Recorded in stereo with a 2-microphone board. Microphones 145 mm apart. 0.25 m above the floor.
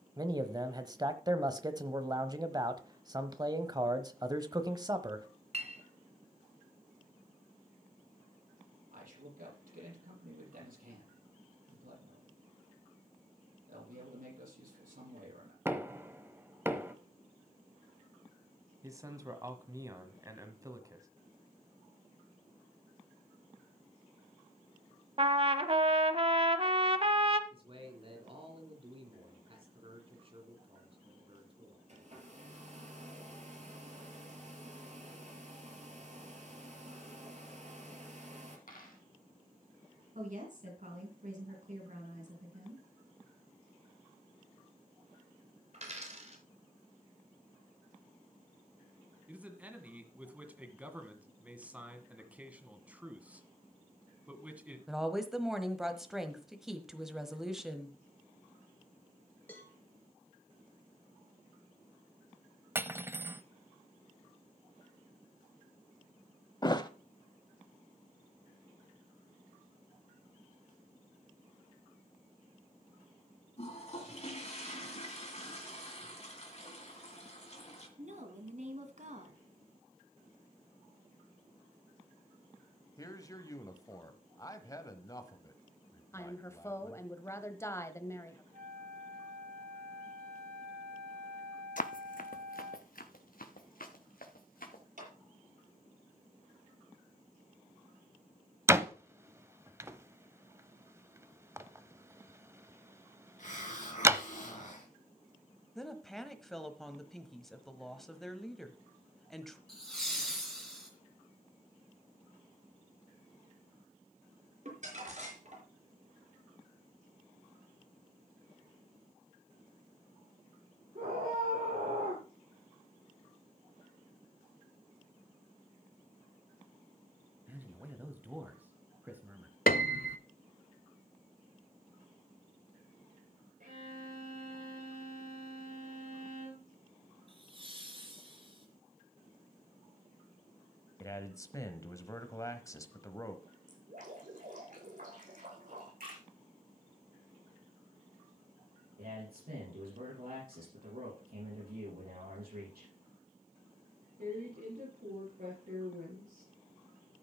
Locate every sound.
0.2 s a man speaking: 30° right (ahead or behind), 1.0 m
5.5 s a clink: 50° right (ahead or behind), 1.9 m
8.9 s a man speaking: 80° right, 7.5 m
15.7 s knocking: 15° right (ahead or behind), 0.9 m
18.8 s a man speaking: 25° right (ahead or behind), 1.5 m
25.2 s a trumpet: 40° right (ahead or behind), 0.7 m
27.5 s a man speaking: 40° right (ahead or behind), 3 m
31.9 s a hair dryer: 50° right (ahead or behind), 2.5 m
38.7 s a dropped coin: 75° left (ahead or behind), 3 m
40.1 s a woman speaking: 60° right (ahead or behind), 3 m
45.7 s a dropped coin: 50° right (ahead or behind), 4 m
49.3 s a man speaking: 10° right (ahead or behind), 1.6 m
54.9 s a woman speaking: 5° right (ahead or behind), 1.3 m
59.5 s a cowbell: 10° left (ahead or behind), 3.5 m
62.8 s cutlery clinking: 15° right (ahead or behind), 0.7 m
66.6 s a thud: 30° left (ahead or behind), 0.6 m
73.6 s a toilet flushing: 50° left (ahead or behind), 2.5 m
78.0 s a woman speaking: 55° right (ahead or behind), 2 m
83.0 s a man speaking: 25° left (ahead or behind), 1.1 m
86.1 s a woman speaking: 20° left (ahead or behind), 0.9 m
88.5 s a flute: 75° right (ahead or behind), 3 m
91.8 s running footsteps: 65° left (ahead or behind), 0.5 m; by 94.8 s 75° left (ahead or behind), 2.5 m
95.0 s a clap: 75° right (ahead or behind), 6 m
98.7 s a door slam: 20° right (ahead or behind), 0.7 m
103.4 s a hiss: 60° left (ahead or behind), 3 m
105.8 s a woman speaking: centre (ahead or behind), 1.2 m
109.7 s laughter: 5° left (ahead or behind), 2.5 m
114.7 s crumpling: 60° right (ahead or behind), 4.5 m
121.0 s a scream: 75° right (ahead or behind), 5 m
127.5 s a man speaking: 15° right (ahead or behind), 1.2 m
129.7 s a piano: 80° left, 0.6 m
133.6 s a violin: 70° right (ahead or behind), 9 m
137.3 s laughter: 35° right (ahead or behind), 3 m
141.0 s a man speaking: 20° left (ahead or behind), 1.2 m
143.7 s dripping: 70° right (ahead or behind), 7 m
146.0 s a camera shutter: 80° right, 8.5 m
149.0 s a man speaking: 80° right, 6.5 m
154.2 s a woman speaking: 75° right (ahead or behind), 5.5 m